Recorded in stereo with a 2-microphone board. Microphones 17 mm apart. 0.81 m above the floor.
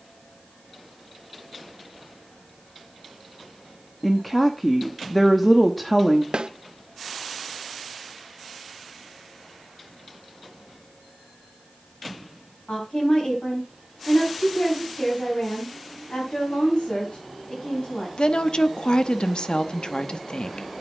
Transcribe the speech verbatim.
In khaki, there is little telling. Off came my apron, and up two pairs of stairs I ran. After a long search, it came to light. Then Ojo quieted himself and tried to think.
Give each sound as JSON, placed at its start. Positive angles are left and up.
{"t": 4.0, "sound": "a woman speaking", "side_deg": 5, "distance_m": 1.0}
{"t": 6.3, "sound": "a snare drum", "side_deg": -70, "distance_m": 0.7}
{"t": 12.7, "sound": "a woman speaking", "side_deg": 80, "distance_m": 6.0}
{"t": 18.2, "sound": "a woman speaking", "side_deg": 65, "distance_m": 0.9}